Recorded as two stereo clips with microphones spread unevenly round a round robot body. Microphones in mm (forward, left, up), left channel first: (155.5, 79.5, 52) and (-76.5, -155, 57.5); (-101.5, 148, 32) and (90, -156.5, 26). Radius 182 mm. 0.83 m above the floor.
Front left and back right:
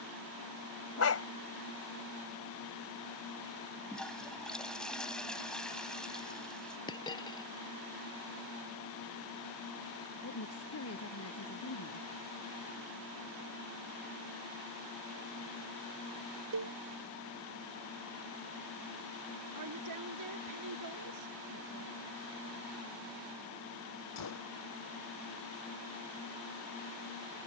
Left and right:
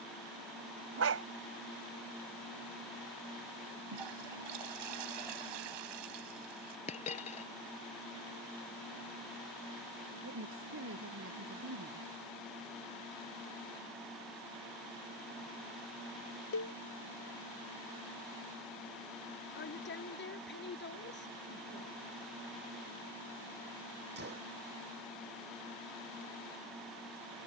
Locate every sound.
1.0 s a dog barking: 5° right
3.9 s a toilet flushing: 40° right
6.9 s a dropped coin: 100° left
10.2 s a woman speaking: straight ahead
16.5 s a cowbell: 175° left
19.6 s a woman speaking: 175° right
24.2 s a gunshot: 5° left